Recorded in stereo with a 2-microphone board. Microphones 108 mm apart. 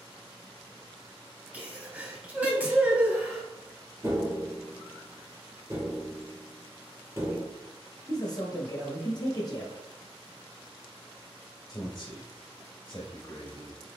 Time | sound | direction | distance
1.5 | a sneeze | 15° right (ahead or behind) | 1.1 m
4.0 | tapping | 25° right (ahead or behind) | 1.3 m
8.1 | a man speaking | 40° left (ahead or behind) | 1.7 m
11.7 | a man speaking | 40° left (ahead or behind) | 1.6 m